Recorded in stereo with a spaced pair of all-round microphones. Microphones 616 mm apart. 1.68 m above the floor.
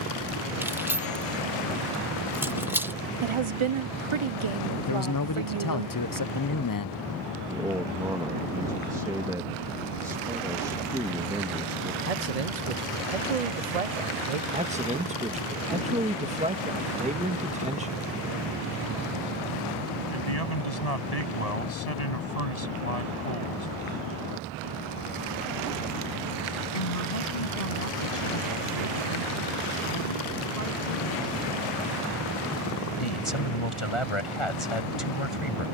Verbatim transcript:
It has been a pretty game. There was nobody to tell it to except the new man. The old monarch used to say that accidents which perpetually deflect accidents which perpetually deflect our flagrant attention. If the oven does not bake well, set in a furnace of live coals. Indeed, some of the most elaborate hats had two or three rooms.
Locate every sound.
0.6 s keys jangling: 5° right (ahead or behind)
3.2 s a woman speaking: 55° right (ahead or behind)
4.9 s a man speaking: 35° left (ahead or behind)
7.5 s a man speaking: 5° right (ahead or behind)
12.0 s a man speaking: 75° right (ahead or behind)
14.5 s a man speaking: 10° right (ahead or behind)
20.1 s a man speaking: 80° left
26.7 s a woman speaking: 80° left
33.0 s a man speaking: 55° left (ahead or behind)